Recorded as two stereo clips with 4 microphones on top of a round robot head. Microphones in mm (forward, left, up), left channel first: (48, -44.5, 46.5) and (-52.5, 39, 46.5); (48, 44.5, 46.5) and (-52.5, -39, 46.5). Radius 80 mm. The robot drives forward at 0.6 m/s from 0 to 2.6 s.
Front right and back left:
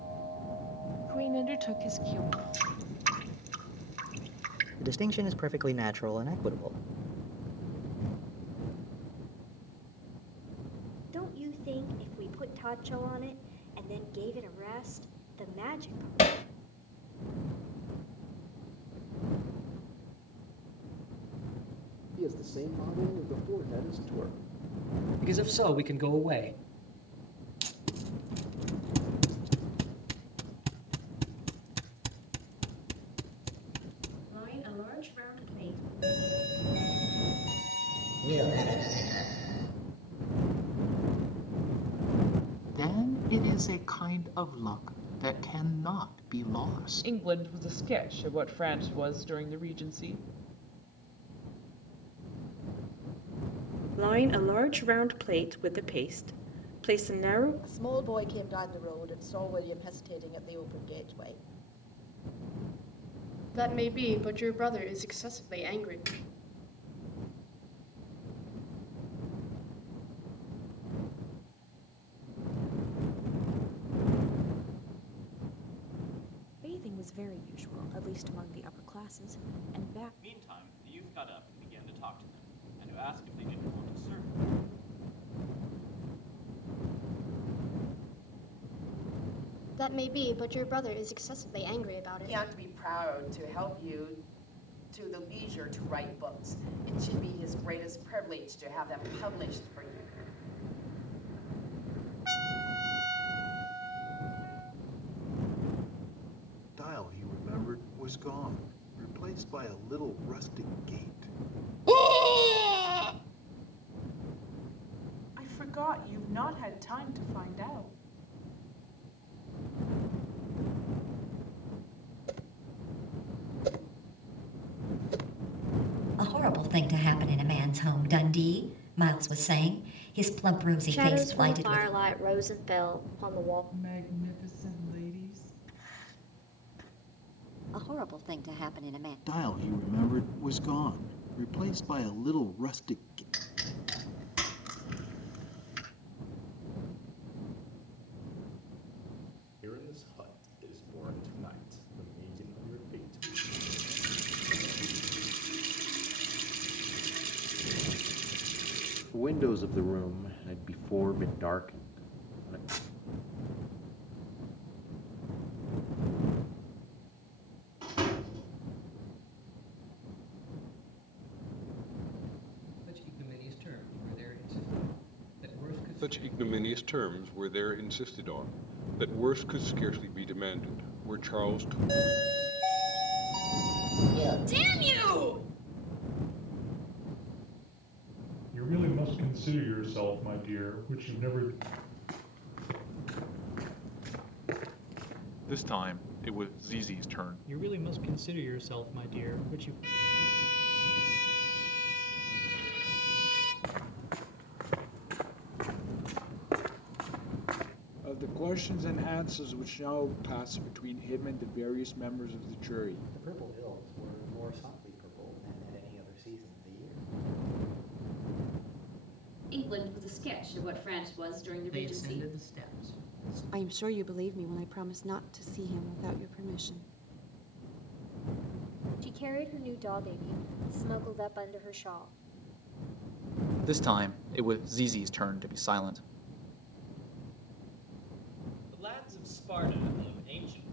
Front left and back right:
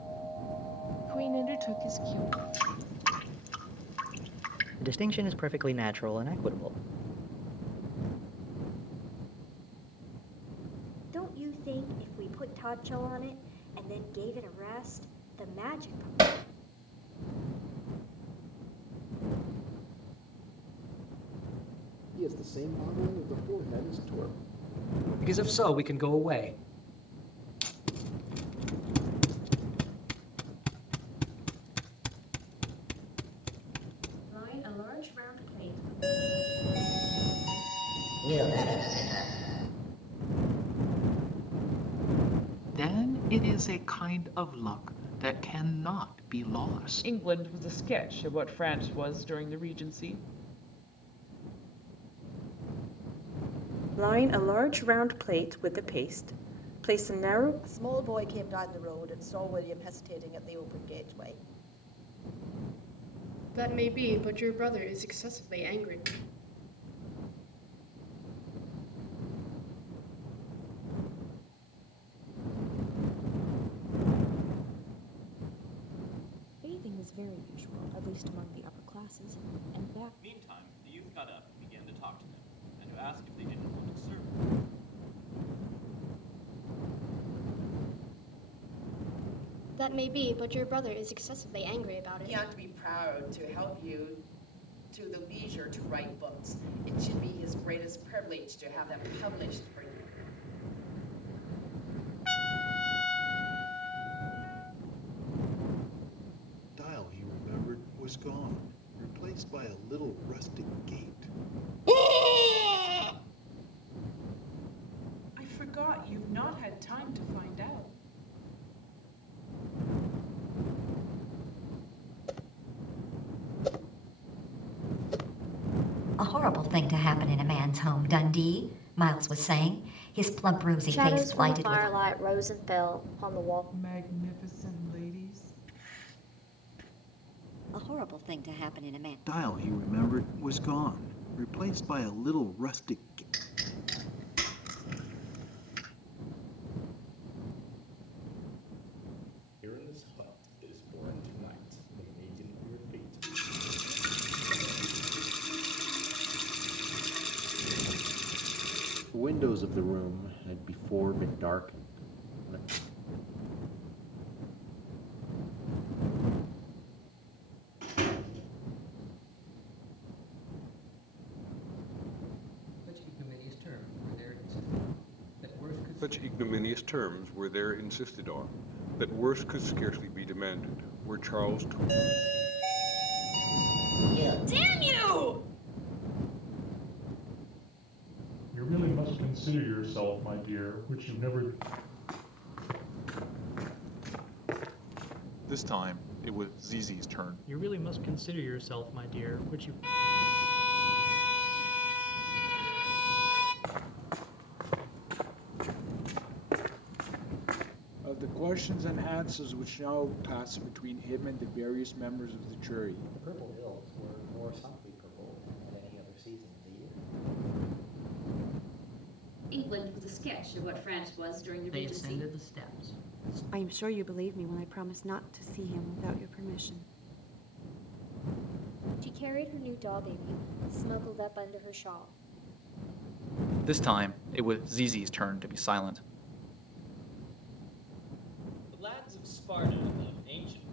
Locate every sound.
1.0 s a woman speaking: 65° right, 1.1 m; by 2.2 s 145° right, 1.2 m
2.3 s a running tap: 115° left, 1.9 m; by 4.7 s 120° left, 2 m
4.8 s a man speaking: 155° left, 0.6 m
11.1 s a woman speaking: 150° left, 1.7 m
16.2 s hammering: 80° right, 0.6 m
22.2 s a man speaking: straight behind, 1.5 m
25.2 s a man speaking: 125° left, 1.7 m
27.6 s tape being pulled: 120° left, 1.3 m
34.3 s a woman speaking: 150° left, 8.5 m
36.0 s a doorbell: 125° left, 4.5 m
42.8 s a woman speaking: 35° right, 1.2 m
47.0 s a woman speaking: 115° left, 0.8 m
54.0 s a woman speaking: 155° left, 1.2 m
57.6 s a woman speaking: 80° right, 1.3 m
63.5 s a woman speaking: 130° right, 3.5 m
66.1 s a snare drum: 155° right, 4.5 m
76.6 s a woman speaking: 130° right, 0.9 m
80.2 s a man speaking: 175° right, 5.5 m
89.8 s a woman speaking: 95° right, 1.2 m
92.2 s a woman speaking: 155° right, 5.5 m
99.0 s a crack: 155° right, 7 m
102.2 s a trumpet: 120° left, 0.9 m
106.8 s a man speaking: 150° right, 2 m
111.9 s a scream: 165° right, 2 m
115.4 s a woman speaking: 150° right, 4.5 m
122.3 s a whoosh: 130° left, 0.7 m
126.2 s a woman speaking: 140° left, 3.5 m
130.9 s a woman speaking: 155° left, 1.4 m
133.7 s a woman speaking: 135° left, 2.5 m
135.7 s writing: 155° right, 3 m
137.7 s a woman speaking: 165° right, 1.1 m
139.3 s a man speaking: 30° right, 0.8 m
143.3 s a pop: 140° right, 6 m
149.6 s a man speaking: 165° right, 3 m
153.2 s a running tap: 130° left, 2 m
159.1 s a man speaking: 115° right, 1.0 m
162.7 s tearing paper: 155° right, 2 m
167.8 s a door slam: 165° right, 5 m
172.9 s a man speaking: 155° left, 4 m
176.0 s a man speaking: 165° left, 1.0 m
181.9 s a doorbell: 165° right, 5 m
184.5 s a shout: 145° left, 2.5 m
188.5 s a man speaking: 160° left, 4.5 m
191.6 s footsteps: 140° left, 6.5 m; by 195.2 s 125° left, 7.5 m
195.5 s a man speaking: 110° right, 0.7 m
197.5 s a man speaking: 125° left, 1.8 m
199.8 s a violin: 140° left, 2.5 m
203.6 s footsteps: 150° left, 3.5 m; by 207.7 s 160° right, 3 m
208.0 s a man speaking: 90° right, 0.8 m
213.1 s a man speaking: 170° left, 3 m
219.5 s a woman speaking: 170° right, 9 m
221.7 s a man speaking: 135° left, 4.5 m
223.5 s a woman speaking: 155° left, 0.7 m
229.0 s a woman speaking: 175° right, 1.7 m
233.7 s a man speaking: 145° left, 0.6 m
238.7 s a man speaking: 170° left, 4 m